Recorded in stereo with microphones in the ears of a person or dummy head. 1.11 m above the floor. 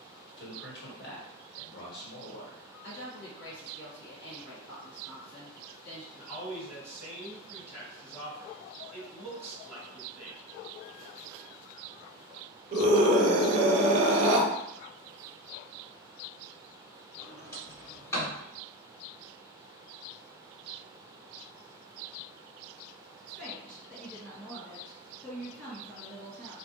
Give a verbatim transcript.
to the prince went back and brought some more water. I don't believe Grace is guilty at any rate, Miss Thompson. Then always that same pretext is offered. It looks like good thing. Strange that you did not know of it, so you come from a little town.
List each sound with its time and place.
0.4 s a man speaking: 60° left (ahead or behind), 1.3 m
2.8 s a woman speaking: 60° left (ahead or behind), 1.6 m
6.2 s a man speaking: centre (ahead or behind), 1.4 m
12.7 s a scream: 45° right (ahead or behind), 0.6 m
17.2 s a sliding door: 10° left (ahead or behind), 1.1 m
23.3 s a woman speaking: centre (ahead or behind), 1.5 m